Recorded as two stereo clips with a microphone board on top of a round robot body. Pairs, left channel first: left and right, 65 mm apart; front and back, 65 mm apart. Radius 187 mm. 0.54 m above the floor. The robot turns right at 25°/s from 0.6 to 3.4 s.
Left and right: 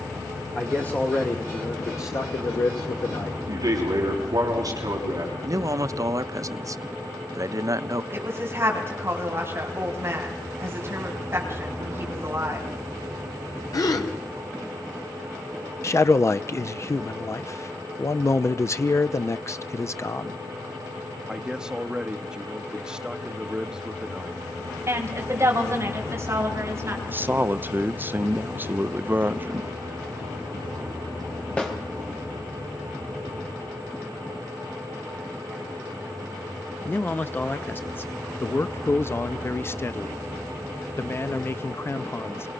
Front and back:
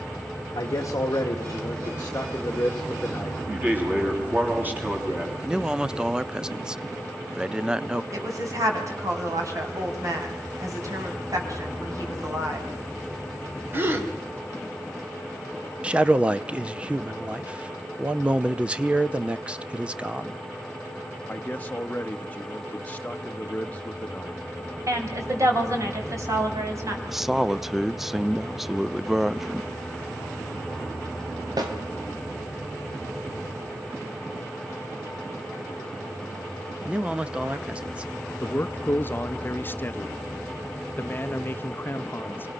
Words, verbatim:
I guess already you won't get stuck in the ribs with the knife. A few days later, Poirot's telegram. I knew almost all our peasants, but I did not know. It was his habit to call Elisha old man, as a term of affection when he was alive. Shadow-like is human life. One moment it is here, the next it is gone. I guess already that you won't get stuck in the ribs with the knife. And if the devil's in it, if this Oliver is not... Solitude seemed absolutely virgin. I knew almost all our peasants. The work goes on very steadily. The men are making crampons,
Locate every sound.
0.6 s a man speaking: 15° left, 2 m; by 3.4 s 85° left, 2 m
3.5 s a man speaking: 120° right, 6 m
5.4 s a man speaking: 105° right, 1.0 m
8.1 s a woman speaking: 145° right, 5 m
13.7 s a gasp: 120° left, 2 m
15.8 s a man speaking: 110° left, 1.0 m
21.3 s a man speaking: 25° right, 1.1 m
24.9 s a woman speaking: 140° right, 5 m
27.1 s a man speaking: 100° right, 0.8 m
31.6 s a snare drum: 160° left, 3.5 m
36.9 s a man speaking: 120° left, 1.1 m
38.4 s a man speaking: 45° left, 0.9 m